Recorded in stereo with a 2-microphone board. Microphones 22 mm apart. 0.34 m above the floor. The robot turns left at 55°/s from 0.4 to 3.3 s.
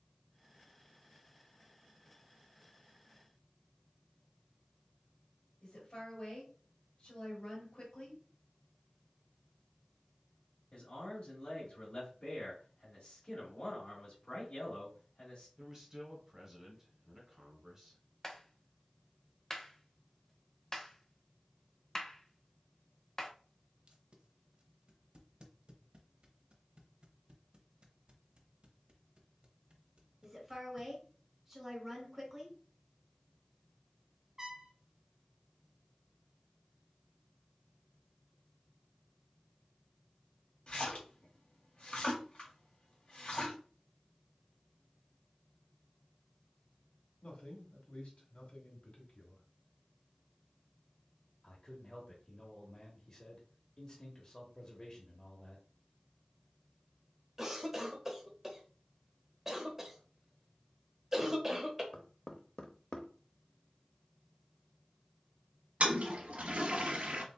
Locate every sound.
5.6 s a woman speaking: 40° left (ahead or behind), 2.5 m
10.7 s a man speaking: 40° left (ahead or behind), 2 m
15.6 s a man speaking: 25° right (ahead or behind), 1.3 m
18.2 s a clap: 20° left (ahead or behind), 0.7 m
23.9 s tape being pulled: 45° right (ahead or behind), 0.8 m
30.2 s a woman speaking: 10° right (ahead or behind), 1.8 m
34.4 s a trumpet: 25° right (ahead or behind), 0.6 m
40.7 s a splash: 40° left (ahead or behind), 1.6 m
47.2 s a man speaking: 55° left (ahead or behind), 2 m
51.4 s a man speaking: 25° left (ahead or behind), 1.1 m
57.4 s a cough: 20° right (ahead or behind), 0.9 m
61.9 s knocking: 35° left (ahead or behind), 0.6 m
65.8 s a toilet flushing: 70° right (ahead or behind), 1.1 m